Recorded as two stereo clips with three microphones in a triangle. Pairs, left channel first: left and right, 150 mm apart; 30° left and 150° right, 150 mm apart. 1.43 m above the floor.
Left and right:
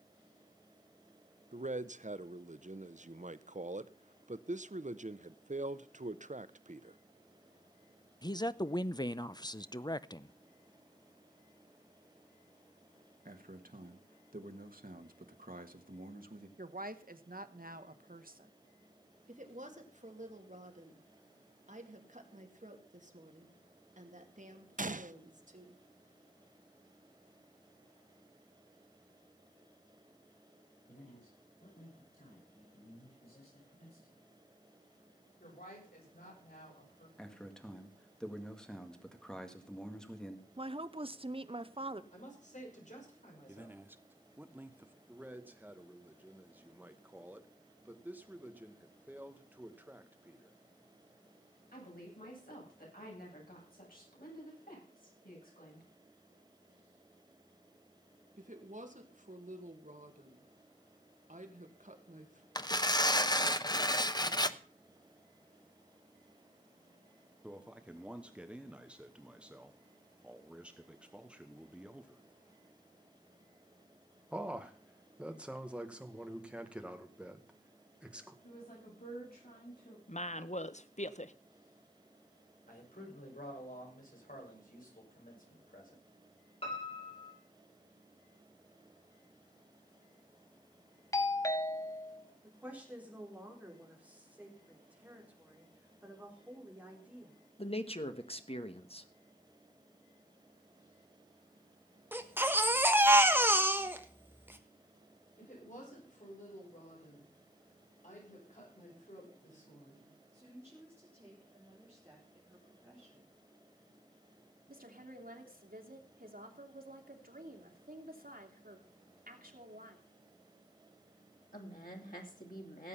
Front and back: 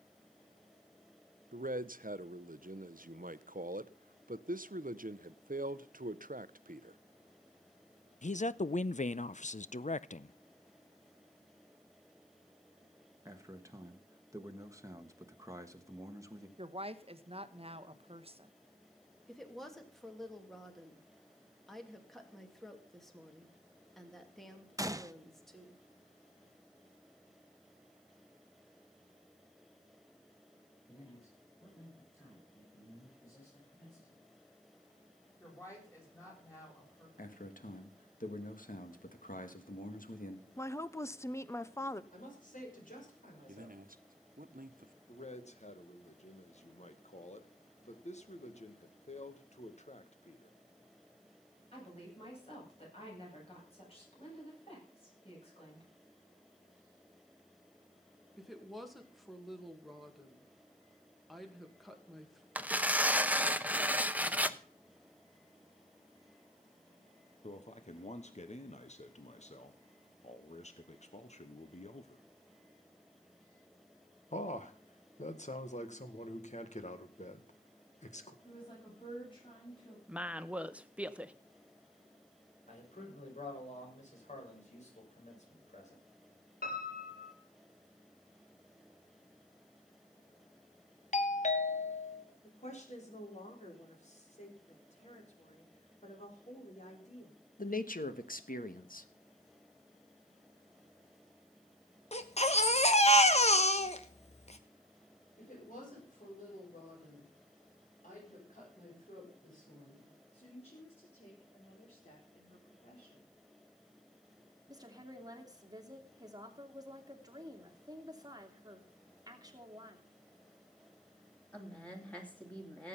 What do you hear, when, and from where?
1.5 s a man speaking: 125° right, 0.7 m
8.2 s a man speaking: 35° left, 0.5 m
13.2 s a man speaking: 80° right, 1.4 m
16.6 s a woman speaking: 100° right, 1.1 m
19.3 s a woman speaking: 60° right, 2.5 m
24.8 s a gunshot: 85° right, 0.6 m
30.9 s a man speaking: 95° left, 8.5 m
35.4 s a woman speaking: 100° left, 8 m
37.2 s a man speaking: 5° left, 1.7 m
40.6 s a woman speaking: 40° right, 0.8 m
42.1 s a man speaking: 55° left, 5.5 m
43.5 s a man speaking: 165° right, 1.1 m
45.1 s a man speaking: 10° right, 1.5 m
51.7 s a woman speaking: 80° left, 9 m
58.4 s a woman speaking: 60° right, 2 m
62.5 s tearing paper: 140° left, 0.6 m
67.4 s a man speaking: 10° right, 1.1 m
74.3 s a man speaking: 10° right, 1.8 m
78.4 s a woman speaking: 85° left, 7.5 m
80.1 s a woman speaking: 130° left, 1.0 m
82.7 s a man speaking: 70° left, 6 m
86.6 s a piano: 40° left, 4.5 m
91.1 s a doorbell: 30° left, 1.4 m
92.4 s a woman speaking: 10° right, 4.5 m
97.6 s a man speaking: 45° left, 1.3 m
102.1 s a baby crying: 15° right, 1.2 m
105.4 s a woman speaking: 60° left, 8.5 m
110.3 s a woman speaking: 15° right, 4.5 m
114.7 s a woman speaking: 85° right, 3 m
121.5 s a woman speaking: 110° left, 3 m